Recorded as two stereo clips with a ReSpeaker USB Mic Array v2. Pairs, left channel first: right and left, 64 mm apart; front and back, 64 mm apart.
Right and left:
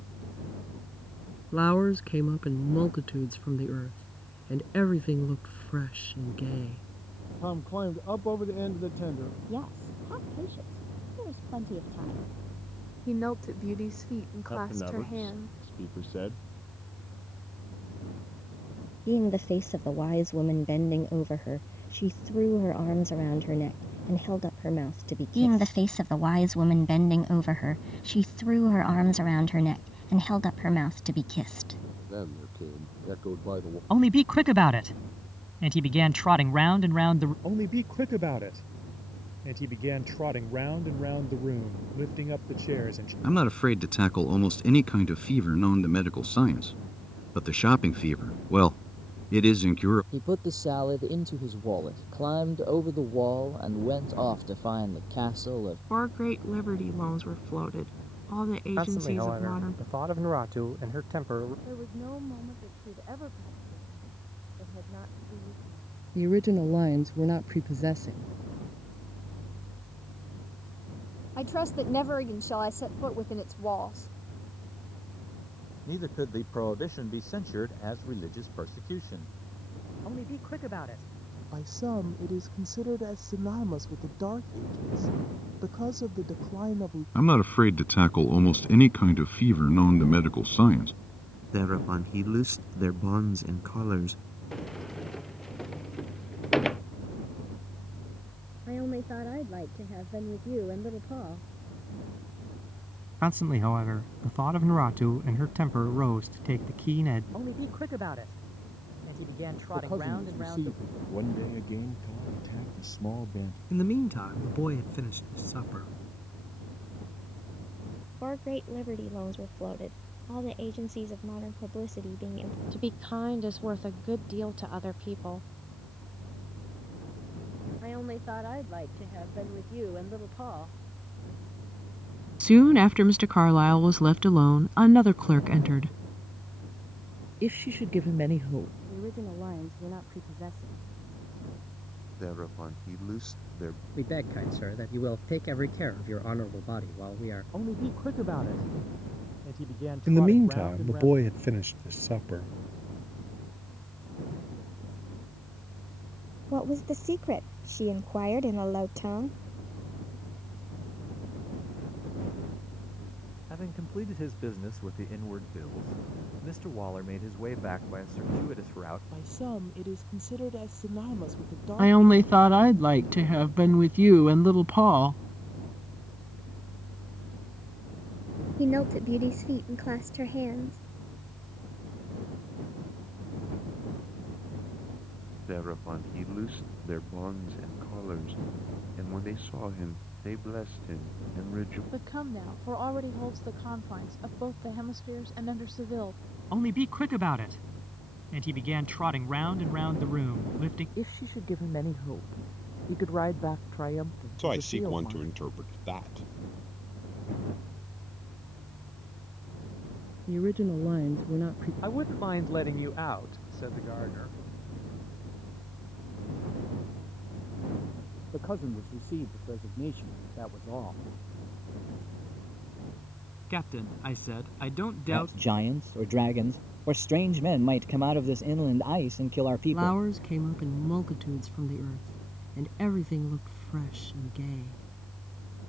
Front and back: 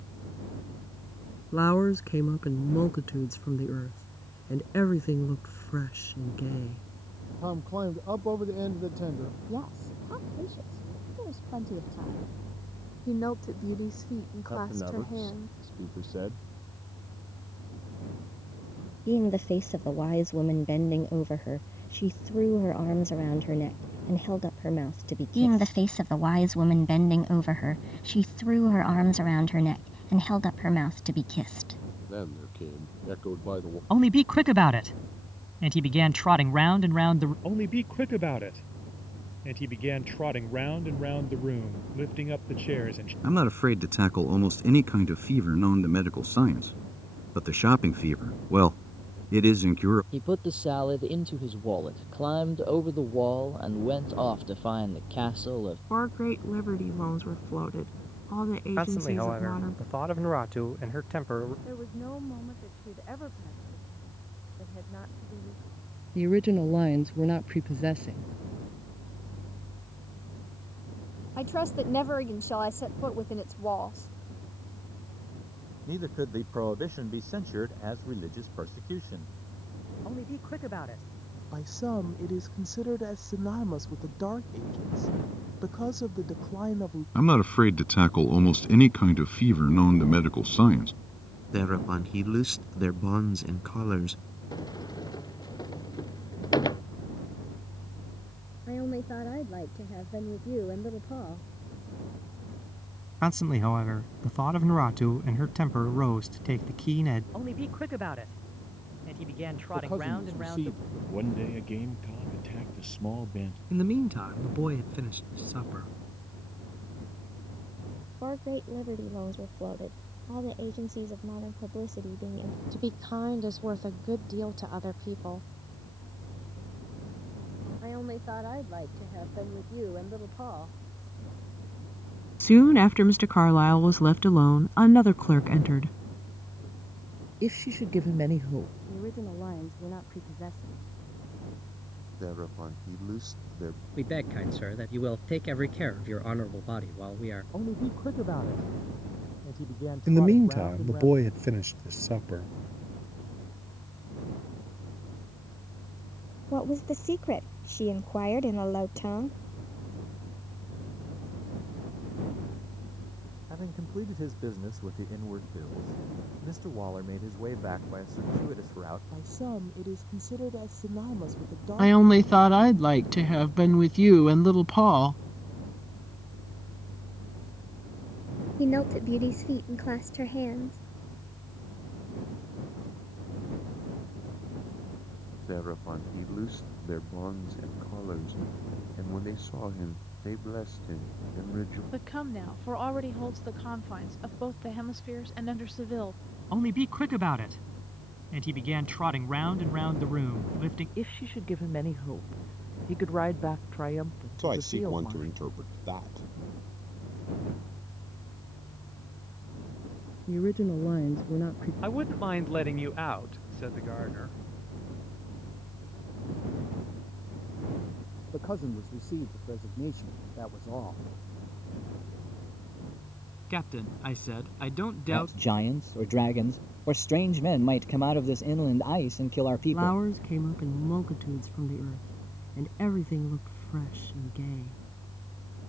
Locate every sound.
1.5 s a woman speaking: 30° right
7.4 s a man speaking: 145° right
9.5 s a woman speaking: 145° left
13.1 s a woman speaking: 10° right
14.5 s a man speaking: 160° right
19.1 s a woman speaking: 45° right
25.4 s a woman speaking: 40° right
32.1 s a man speaking: 70° left
33.9 s a man speaking: 135° left
37.4 s a man speaking: 70° left
43.2 s a man speaking: 160° right
50.1 s a man speaking: 110° left
55.9 s a woman speaking: 20° right
58.8 s a man speaking: 80° left
61.6 s a woman speaking: 75° left
66.2 s a woman speaking: 110° left
71.4 s a woman speaking: 50° right
75.9 s a man speaking: 135° right
80.0 s a man speaking: 45° right
81.5 s a woman speaking: 95° left
87.2 s a man speaking: 55° right
91.5 s a man speaking: 100° left
94.5 s a sliding door: 10° right
98.7 s a woman speaking: 35° left
103.2 s a man speaking: 80° left
107.3 s a man speaking: 110° left
109.7 s a man speaking: 95° left
111.1 s a man speaking: 80° right
113.7 s a man speaking: 125° right
118.2 s a woman speaking: 175° left
122.7 s a woman speaking: 160° left
127.8 s a woman speaking: 150° left
132.4 s a woman speaking: 30° left
137.4 s a woman speaking: 145° left
138.9 s a woman speaking: 50° left
142.2 s a man speaking: 175° right
144.0 s a man speaking: 80° right
147.5 s a man speaking: straight ahead
150.1 s a man speaking: 140° left
156.5 s a woman speaking: 50° left
163.5 s a man speaking: 170° right
169.1 s a woman speaking: 165° left
171.8 s a woman speaking: 95° left
178.6 s a woman speaking: 45° left
185.5 s a man speaking: 20° left
191.9 s a woman speaking: 95° left
196.5 s a man speaking: 130° left
201.0 s a woman speaking: 65° right
204.4 s a man speaking: straight behind
210.3 s a woman speaking: 35° left
211.8 s a man speaking: 70° right
218.3 s a man speaking: 35° right
223.5 s a man speaking: 50° right
225.1 s a man speaking: 45° left
229.7 s a woman speaking: 5° left